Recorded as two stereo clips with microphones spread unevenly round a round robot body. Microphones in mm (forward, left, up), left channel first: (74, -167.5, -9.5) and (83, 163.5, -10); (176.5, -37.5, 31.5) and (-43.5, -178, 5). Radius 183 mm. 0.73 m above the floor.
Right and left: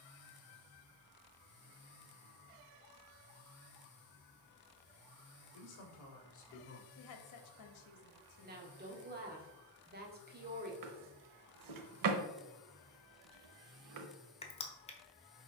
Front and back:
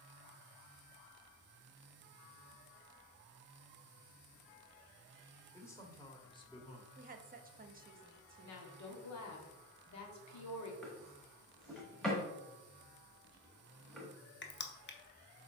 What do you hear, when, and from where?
5.5 s a man speaking: 50° right, 2.5 m; by 6.9 s 35° right, 1.9 m
7.0 s a woman speaking: 105° right, 1.0 m
8.4 s a woman speaking: 25° left, 1.9 m
10.8 s a drawer: 120° left, 0.8 m
14.4 s crushing: 20° right, 1.2 m